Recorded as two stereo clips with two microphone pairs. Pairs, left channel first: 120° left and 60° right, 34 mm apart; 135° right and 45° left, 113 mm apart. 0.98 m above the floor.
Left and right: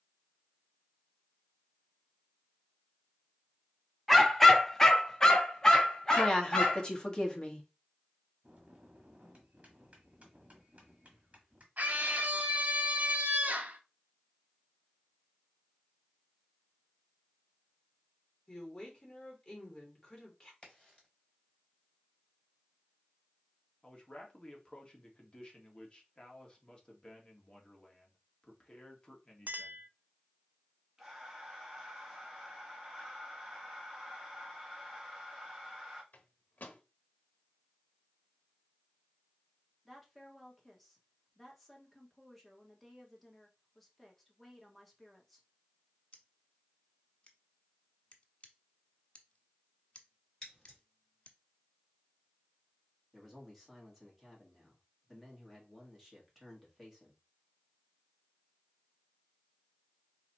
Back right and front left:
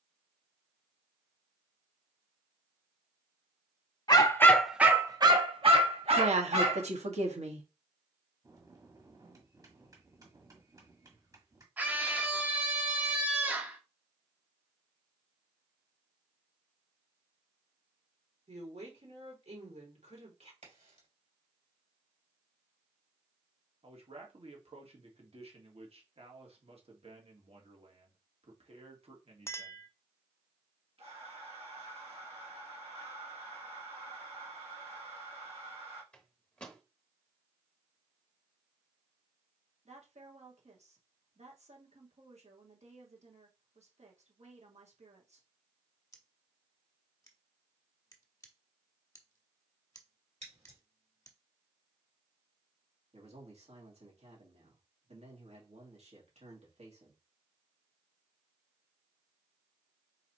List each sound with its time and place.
4.1 s a dog barking: 150° right, 0.8 m; by 6.9 s 45° left, 1.9 m
6.2 s a woman speaking: 55° left, 1.5 m
8.4 s a bell: 10° right, 1.6 m
11.8 s a scream: 30° right, 1.2 m
18.5 s a woman speaking: 50° left, 2.5 m
20.6 s a crack: 55° left, 3 m
23.8 s a man speaking: 60° left, 1.6 m
29.5 s a clink: 70° right, 0.6 m
31.0 s breathing: 20° left, 1.6 m
36.1 s a microwave: 145° left, 1.0 m
39.9 s a woman speaking: 35° left, 1.6 m
46.1 s scissors: 170° left, 0.9 m
50.4 s scissors: 45° left, 3 m
53.1 s a man speaking: 30° left, 2.5 m